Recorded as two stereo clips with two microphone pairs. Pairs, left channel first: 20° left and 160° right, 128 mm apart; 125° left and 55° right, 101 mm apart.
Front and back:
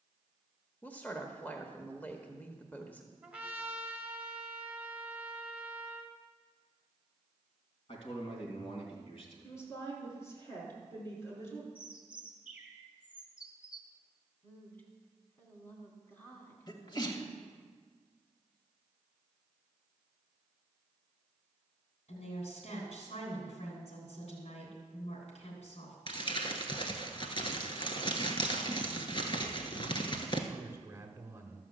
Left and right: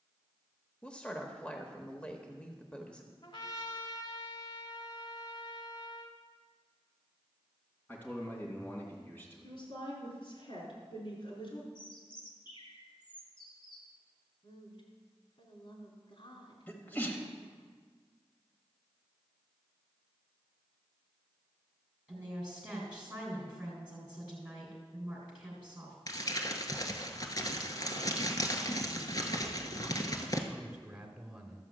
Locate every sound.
0.8 s a woman speaking: 65° left, 0.9 m
3.2 s a trumpet: 120° left, 1.2 m
7.9 s a man speaking: 55° left, 3 m
9.4 s a woman speaking: 85° left, 4.5 m
11.8 s a bird: 120° left, 1.8 m
14.4 s a woman speaking: 95° left, 2.5 m
16.7 s a sneeze: 55° left, 1.8 m
22.1 s a woman speaking: 20° left, 3 m
26.1 s crumpling: 70° left, 1.2 m
30.5 s a man speaking: 125° right, 1.4 m